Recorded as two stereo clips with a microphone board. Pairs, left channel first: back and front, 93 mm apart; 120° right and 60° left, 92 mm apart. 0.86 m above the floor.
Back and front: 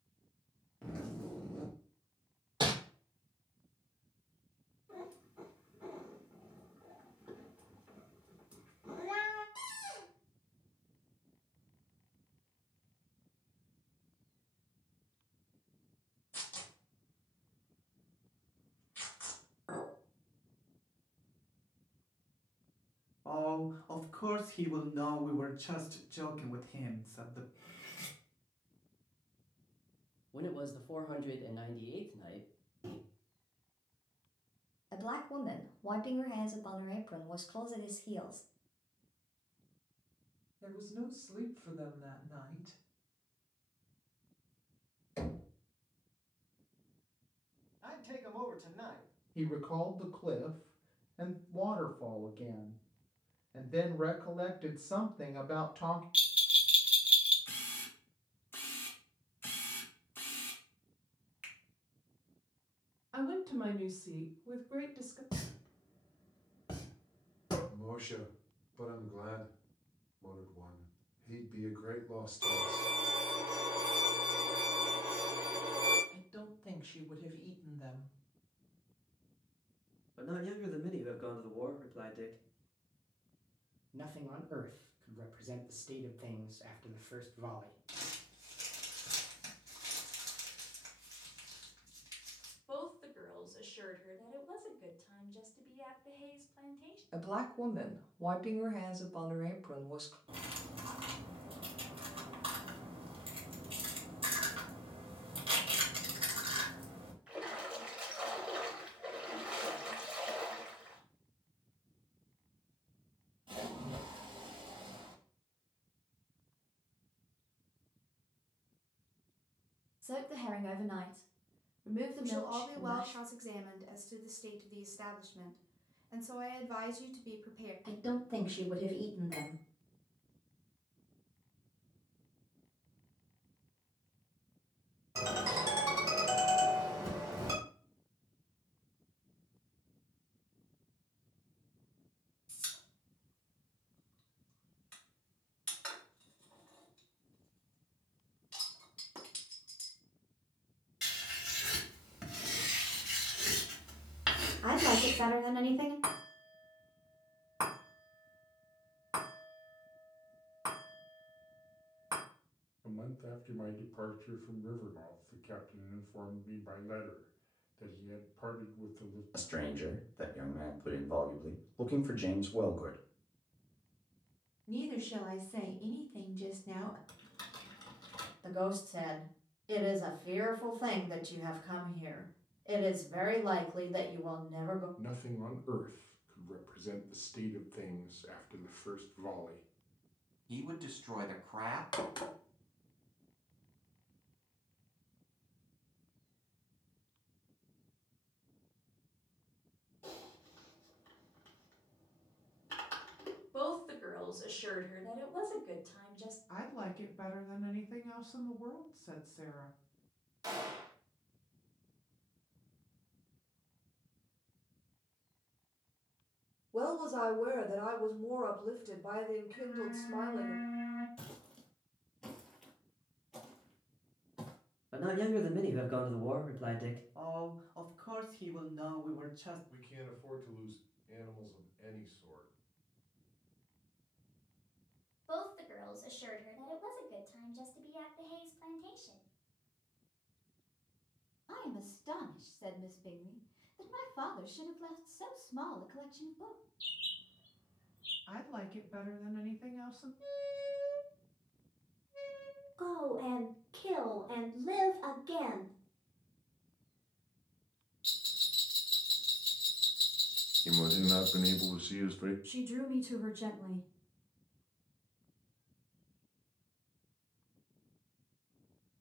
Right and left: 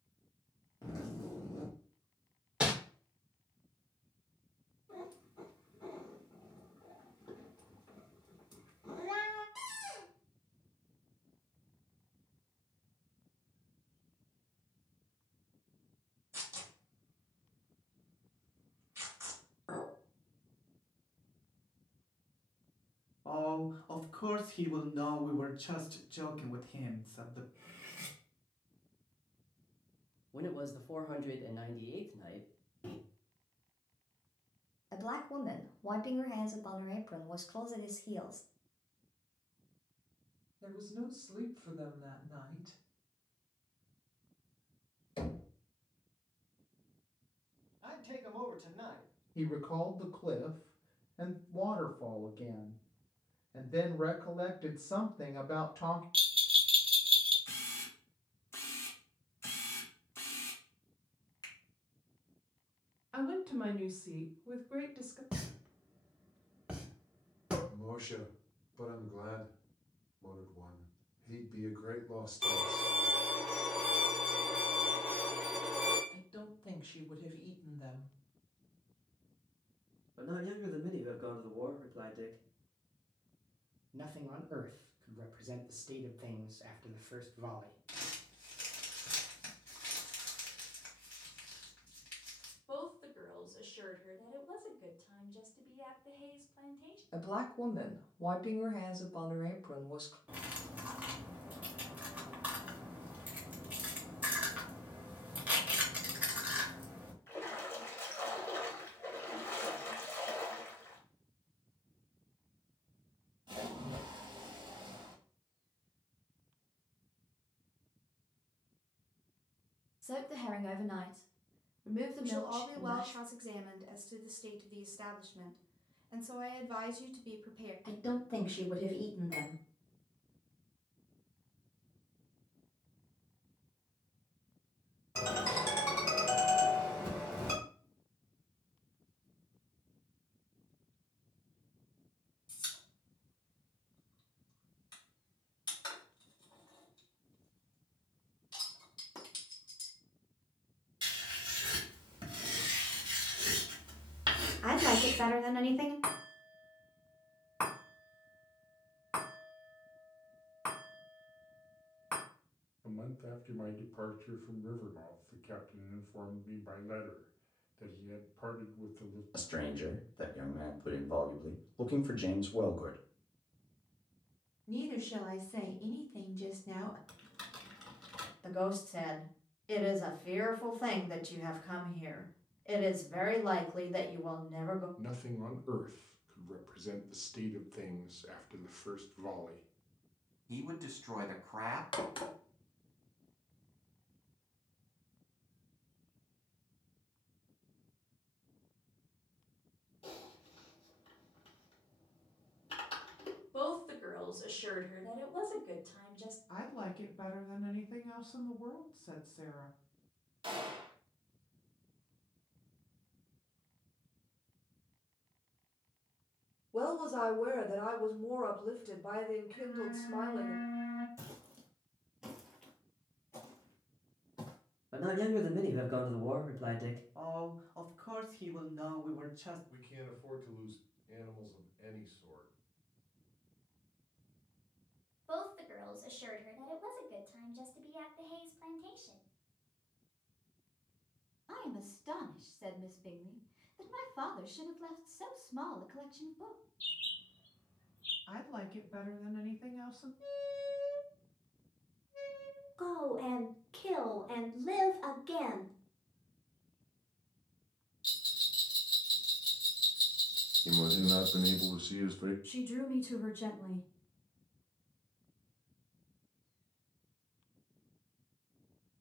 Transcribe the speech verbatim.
Oh, of course he will know we were just joking with him, said the... When it was the four hundred ninety-eighth night... A black woman, wiping her hands upon her apron, was close at his heels. There was no sleep for them that night. I'd take him over tonight. He recalled the cliff and waterfall again, and then recollected something about talking. I went to my new seat with great disgust. Moshe, but I'm glad, muttered one. He'd be a great loss to us. I don't think she would have eaten them. But not younger than many who have gone to the war, replied Dick. Nothing on earth could represent the state of things after the first volley. Both the girls assured her that it was a good time just to be at the Hayes plantation. A black woman, wiping her hands upon her apron, was... Soak the herring overnight. Remove the milk. All be Welsh house examined as to the state of the establishment, and so I advise you to be prepared. I don't think she would have eaten them. I like it better than anything. A month after my departure from Rivermouth, the captain informed me by letter that he had parted with the little... A stranger, that young man put in volubly, looking for James Wellgood. Neither shall I say anything just now. The ghost said, "It is a fearful thing that you have come here. It is very likely that you will never go..." Nothing on earth could represent the state of things after the first volley. He would destroy the crab. Both the girls assured her that it was a good time just... I'd like it better than anything else in the world, said Sarah. Well was I aware that I was more uplifted by the enkindled smiling. But not younger than many who have gone to the war, replied Dick. Oh, of course he will know we were just... We can't afford to lose animals of any sort. Both the girls assured her that it was a good time just to be at the Hayes plantation. I am astonished, said Miss Bingley, that my father should have left so small a collection of books. I'd like it better than anything else. In... Go and kill and live again. You must have not been able to see us straight. She drew me to her gently.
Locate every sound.
0.8 s a zipper: 105° right, 1.0 m
2.6 s crumpling: 15° right, 0.7 m
4.9 s a cat meowing: 75° right, 1.2 m
9.6 s a cupboard door: 150° left, 0.8 m
16.3 s tearing paper: 120° left, 0.9 m
19.7 s a clink: 70° right, 1.0 m
23.2 s a man speaking: 120° right, 0.8 m
27.5 s cutlery clinking: 125° left, 0.8 m
30.3 s a man speaking: 160° right, 0.5 m
32.8 s a microwave: 50° right, 0.7 m
34.9 s a woman speaking: 155° right, 0.6 m
40.6 s a woman speaking: 55° left, 1.1 m
45.2 s knocking: 120° right, 1.1 m
47.8 s a man speaking: 70° left, 1.2 m
49.4 s a woman speaking: 95° right, 0.7 m
56.1 s a bell: 75° left, 0.5 m
57.5 s a camera shutter: 145° right, 0.6 m
61.4 s a finger snap: 75° right, 0.9 m
63.1 s a woman speaking: 10° right, 1.0 m
65.3 s a pop: 140° left, 0.8 m
67.7 s a man speaking: 110° right, 1.2 m
72.4 s a violin: 25° right, 0.8 m
76.1 s a woman speaking: 105° right, 1.6 m
80.2 s a man speaking: 90° left, 0.7 m
83.9 s a man speaking: 40° left, 0.5 m
87.9 s crumpling: 50° right, 1.5 m
92.7 s a woman speaking: 100° right, 1.7 m
97.1 s a woman speaking: 90° right, 0.8 m
100.3 s cutlery clinking: 15° right, 0.7 m
107.3 s a splash: 75° right, 0.7 m
113.5 s a splash: 30° left, 0.8 m
120.0 s a woman speaking: 15° right, 0.6 m
122.2 s a woman speaking: 45° left, 0.8 m
127.8 s a woman speaking: 50° right, 1.1 m
129.3 s cutlery clinking: 95° right, 1.4 m
135.2 s a ringtone: 55° right, 1.4 m
142.5 s a pop: 105° right, 1.6 m
149.2 s chopping: 65° right, 0.9 m
151.0 s writing: 85° left, 1.1 m
154.6 s a woman speaking: 20° right, 0.8 m
156.0 s a chime: 45° right, 1.5 m
162.8 s a man speaking: 160° right, 1.2 m
169.3 s a man speaking: 120° right, 1.2 m
174.7 s a woman speaking: 145° right, 0.9 m
177.1 s typing on a keyboard: 145° left, 1.4 m
178.4 s a woman speaking: 40° right, 1.1 m
185.0 s a man speaking: 145° left, 0.6 m
190.5 s a man speaking: 10° left, 0.9 m
191.9 s a crack: 145° right, 0.6 m
200.0 s typing on a keyboard: 115° right, 1.3 m
203.5 s a woman speaking: 105° right, 1.3 m
206.5 s a woman speaking: 130° right, 0.6 m
210.4 s a gunshot: 45° left, 0.6 m
216.7 s a woman speaking: 40° right, 1.3 m
219.5 s a flute: 125° right, 0.6 m
221.2 s footsteps: 105° left, 1.1 m; by 224.6 s 85° right, 1.5 m
224.9 s a man speaking: 55° left, 0.7 m
227.2 s a man speaking: 10° left, 0.9 m
229.7 s a man speaking: 105° right, 1.6 m
235.3 s a woman speaking: 130° left, 1.2 m
241.5 s a woman speaking: 140° left, 1.4 m
246.8 s a bird: 50° right, 1.0 m
248.3 s a woman speaking: 80° right, 1.3 m
250.2 s a squeak: 75° right, 1.2 m
252.8 s a woman speaking: 30° right, 0.9 m
258.0 s a bell: 105° right, 1.1 m
260.6 s a man speaking: 70° left, 0.5 m
262.4 s a woman speaking: 60° right, 0.7 m